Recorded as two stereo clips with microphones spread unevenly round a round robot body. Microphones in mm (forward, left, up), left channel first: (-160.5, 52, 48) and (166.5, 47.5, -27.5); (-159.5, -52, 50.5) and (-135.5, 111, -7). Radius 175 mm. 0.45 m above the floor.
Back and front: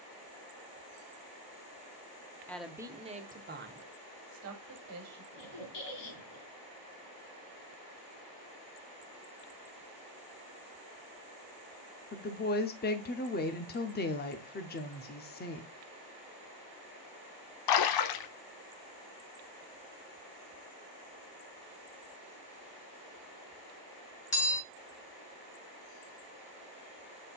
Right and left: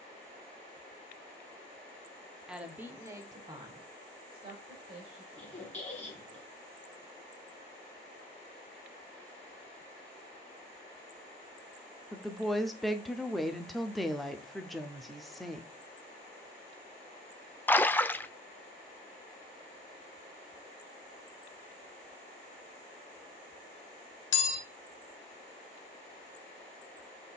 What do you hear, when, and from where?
2.5 s a woman speaking: 70° left, 0.8 m; by 5.2 s 30° left, 2 m
5.3 s a squeak: 175° left, 3.5 m
12.1 s a woman speaking: 125° left, 0.9 m
17.7 s a splash: 170° left, 0.8 m
24.3 s a bell: 95° right, 2 m